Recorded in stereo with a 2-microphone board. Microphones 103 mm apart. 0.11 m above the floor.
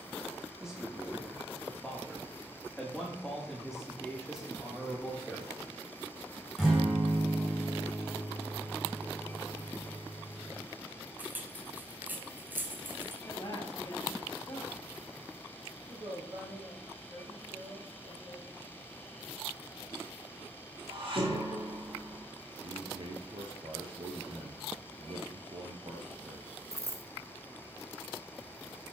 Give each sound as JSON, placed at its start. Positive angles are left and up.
{"t": 0.6, "sound": "a man speaking", "side_deg": -5, "distance_m": 4.5}
{"t": 6.6, "sound": "a guitar", "side_deg": 0, "distance_m": 3.0}
{"t": 11.2, "sound": "keys jangling", "side_deg": -15, "distance_m": 1.5}
{"t": 13.2, "sound": "a woman speaking", "side_deg": 40, "distance_m": 2.5}
{"t": 15.9, "sound": "a woman speaking", "side_deg": -40, "distance_m": 3.5}
{"t": 20.9, "sound": "dishes clattering", "side_deg": -55, "distance_m": 2.5}
{"t": 22.6, "sound": "a man speaking", "side_deg": -50, "distance_m": 2.0}
{"t": 26.7, "sound": "a dropped coin", "side_deg": -30, "distance_m": 0.9}